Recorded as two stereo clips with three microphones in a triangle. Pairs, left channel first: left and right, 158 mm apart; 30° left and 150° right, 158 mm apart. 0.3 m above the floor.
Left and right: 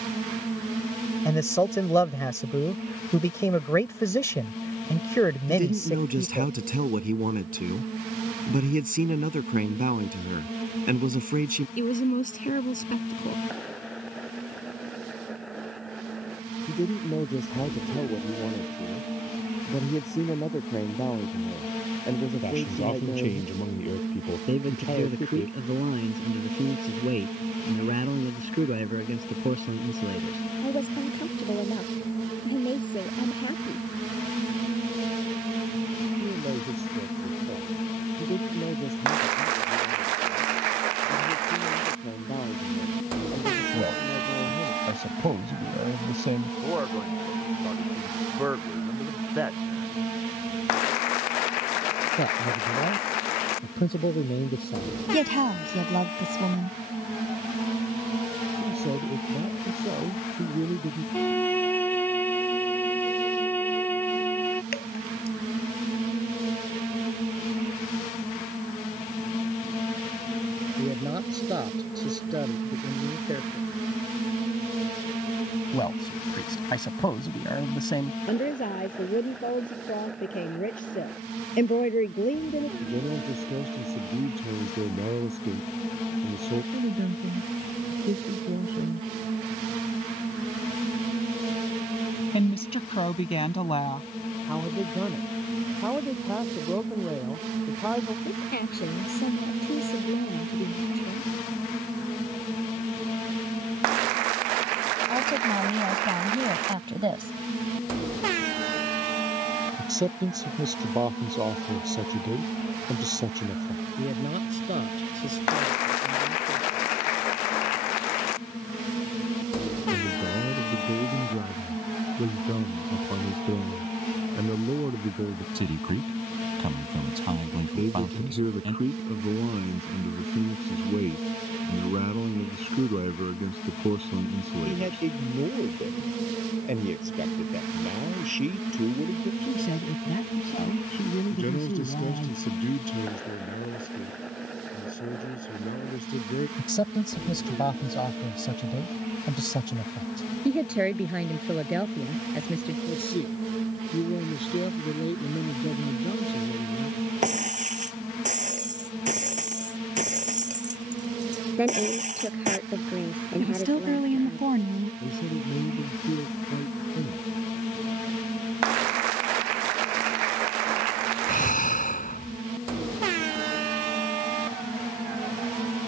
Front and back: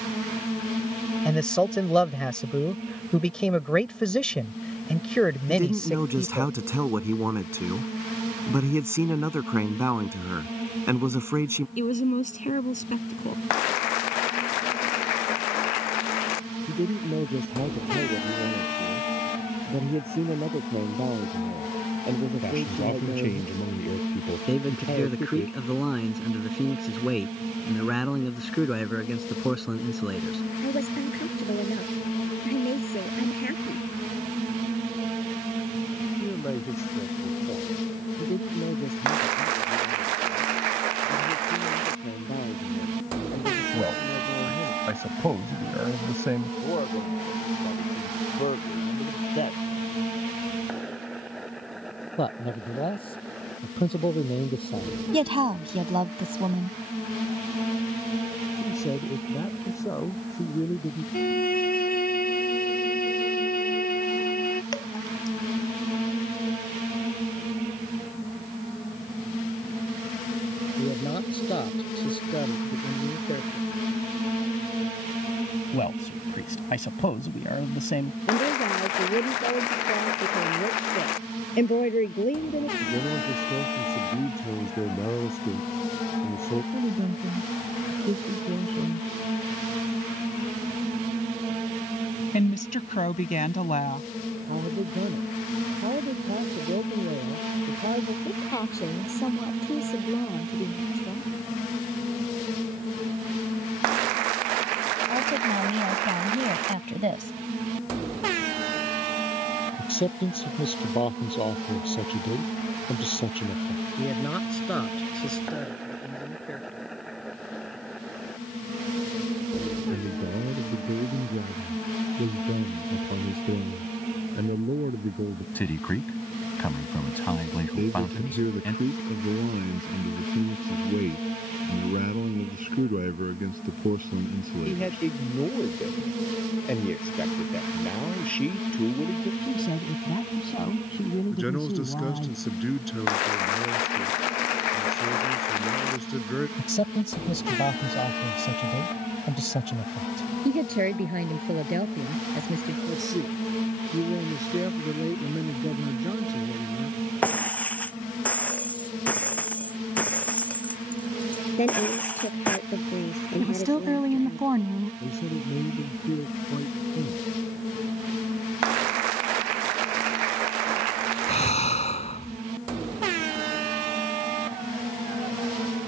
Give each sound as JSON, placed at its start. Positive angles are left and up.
{"t": 1.2, "sound": "a man speaking", "azimuth_deg": 100}
{"t": 5.5, "sound": "a man speaking", "azimuth_deg": -80}
{"t": 11.8, "sound": "a woman speaking", "azimuth_deg": 60}
{"t": 16.7, "sound": "a man speaking", "azimuth_deg": 160}
{"t": 22.4, "sound": "a man speaking", "azimuth_deg": 50}
{"t": 24.5, "sound": "a man speaking", "azimuth_deg": -60}
{"t": 30.6, "sound": "a woman speaking", "azimuth_deg": 30}
{"t": 36.2, "sound": "a man speaking", "azimuth_deg": -45}
{"t": 38.2, "sound": "a man speaking", "azimuth_deg": 45}
{"t": 43.7, "sound": "a man speaking", "azimuth_deg": -85}
{"t": 46.6, "sound": "a man speaking", "azimuth_deg": -10}
{"t": 52.2, "sound": "a man speaking", "azimuth_deg": 85}
{"t": 55.1, "sound": "a woman speaking", "azimuth_deg": -105}
{"t": 58.5, "sound": "a man speaking", "azimuth_deg": -40}
{"t": 61.1, "sound": "a violin", "azimuth_deg": 15}
{"t": 64.7, "sound": "dripping", "azimuth_deg": 95}
{"t": 70.8, "sound": "a man speaking", "azimuth_deg": -25}
{"t": 75.7, "sound": "a man speaking", "azimuth_deg": 35}
{"t": 78.3, "sound": "a woman speaking", "azimuth_deg": 60}
{"t": 82.8, "sound": "a man speaking", "azimuth_deg": -45}
{"t": 86.7, "sound": "a woman speaking", "azimuth_deg": -100}
{"t": 92.3, "sound": "a woman speaking", "azimuth_deg": 50}
{"t": 94.5, "sound": "a man speaking", "azimuth_deg": -175}
{"t": 98.2, "sound": "a woman speaking", "azimuth_deg": 100}
{"t": 105.1, "sound": "a woman speaking", "azimuth_deg": -140}
{"t": 109.8, "sound": "a man speaking", "azimuth_deg": -25}
{"t": 114.0, "sound": "a man speaking", "azimuth_deg": -55}
{"t": 119.9, "sound": "a man speaking", "azimuth_deg": -145}
{"t": 125.5, "sound": "a man speaking", "azimuth_deg": -45}
{"t": 127.8, "sound": "a man speaking", "azimuth_deg": -130}
{"t": 134.7, "sound": "a man speaking", "azimuth_deg": -50}
{"t": 139.4, "sound": "a man speaking", "azimuth_deg": 85}
{"t": 141.3, "sound": "a man speaking", "azimuth_deg": 120}
{"t": 146.6, "sound": "a man speaking", "azimuth_deg": 45}
{"t": 150.4, "sound": "a woman speaking", "azimuth_deg": -175}
{"t": 152.9, "sound": "a man speaking", "azimuth_deg": 145}
{"t": 157.2, "sound": "breaking glass", "azimuth_deg": -50}
{"t": 161.6, "sound": "a woman speaking", "azimuth_deg": -10}
{"t": 163.4, "sound": "a woman speaking", "azimuth_deg": -85}
{"t": 165.0, "sound": "a man speaking", "azimuth_deg": 75}
{"t": 171.3, "sound": "breathing", "azimuth_deg": 70}